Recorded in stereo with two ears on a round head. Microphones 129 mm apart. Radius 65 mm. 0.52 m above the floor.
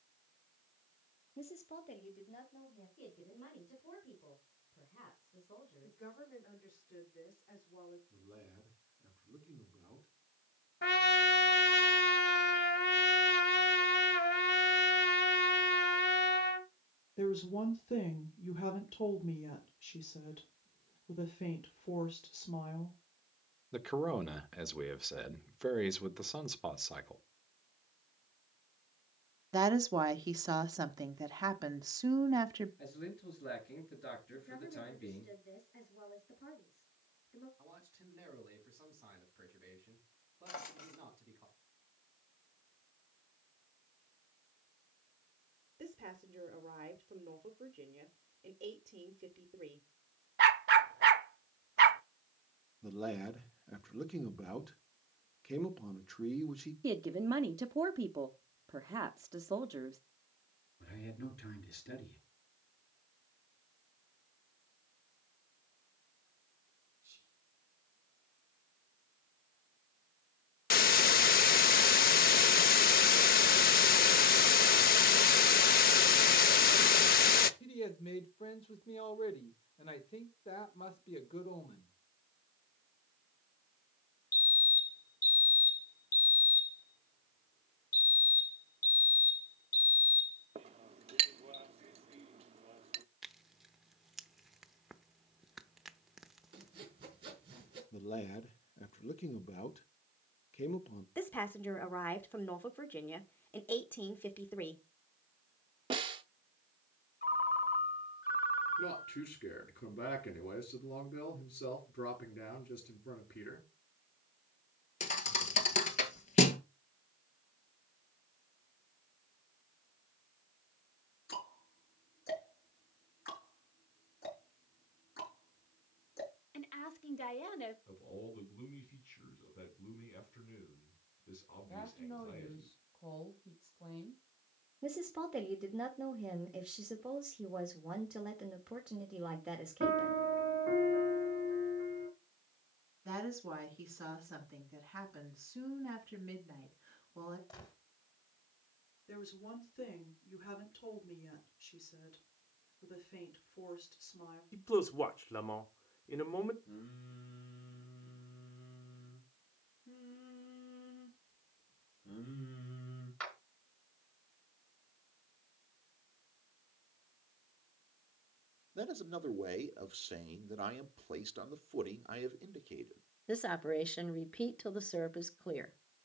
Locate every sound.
1.4 s a woman speaking: 40° left (ahead or behind), 1.0 m; by 2.9 s 55° left (ahead or behind), 3 m
3.0 s a woman speaking: 55° left (ahead or behind), 3.5 m
5.8 s a woman speaking: 65° left (ahead or behind), 6 m
8.1 s a man speaking: 10° right (ahead or behind), 6 m
10.8 s a trumpet: 75° left (ahead or behind), 1.7 m
17.2 s a woman speaking: 50° left (ahead or behind), 1.6 m
23.7 s a man speaking: centre (ahead or behind), 1.0 m
29.5 s a woman speaking: 25° right (ahead or behind), 0.7 m
32.8 s a man speaking: 85° left, 6.5 m
34.3 s a woman speaking: 85° left, 6 m
37.6 s a man speaking: 15° right (ahead or behind), 4.5 m
40.5 s a drawer: 65° left (ahead or behind), 1.6 m
45.8 s a woman speaking: 50° right (ahead or behind), 1.2 m
50.4 s a dog barking: 80° right, 0.5 m
52.8 s a man speaking: centre (ahead or behind), 1.2 m
56.8 s a woman speaking: 20° right (ahead or behind), 0.7 m
60.8 s a man speaking: 80° left, 6.5 m
67.0 s whispering: 20° right (ahead or behind), 6 m
70.7 s a hiss: 70° left (ahead or behind), 0.6 m
77.6 s a man speaking: 40° left (ahead or behind), 1.6 m
84.3 s a fire alarm: 70° left (ahead or behind), 6.5 m
90.5 s a clink: 45° right (ahead or behind), 0.6 m
93.2 s tearing paper: centre (ahead or behind), 0.7 m
96.5 s sawing: 35° right (ahead or behind), 4.5 m
97.9 s a man speaking: 50° left (ahead or behind), 0.9 m
101.2 s a woman speaking: 15° left (ahead or behind), 1.2 m
105.9 s a snare drum: 35° right (ahead or behind), 1.1 m
107.2 s a ringtone: 60° left (ahead or behind), 1.1 m
108.8 s a man speaking: 80° left, 8 m
115.0 s a thud: 50° left (ahead or behind), 1.5 m
121.3 s ticking: 80° left, 6.5 m
126.5 s a woman speaking: 50° left (ahead or behind), 1.6 m
127.9 s a man speaking: 65° left (ahead or behind), 6 m
131.7 s a woman speaking: 25° left (ahead or behind), 2.5 m
134.8 s a woman speaking: 5° right (ahead or behind), 1.9 m
139.8 s a piano: 45° right (ahead or behind), 3 m
143.1 s a woman speaking: 20° right (ahead or behind), 5.5 m
147.5 s a gunshot: 30° left (ahead or behind), 1.8 m
149.1 s a woman speaking: 65° left (ahead or behind), 7 m
154.5 s a man speaking: 20° left (ahead or behind), 1.2 m
156.7 s singing: 85° left, 5.5 m
163.2 s a clap: 5° left (ahead or behind), 5 m
168.8 s a man speaking: 40° right (ahead or behind), 0.9 m
173.3 s a woman speaking: 10° left (ahead or behind), 1.0 m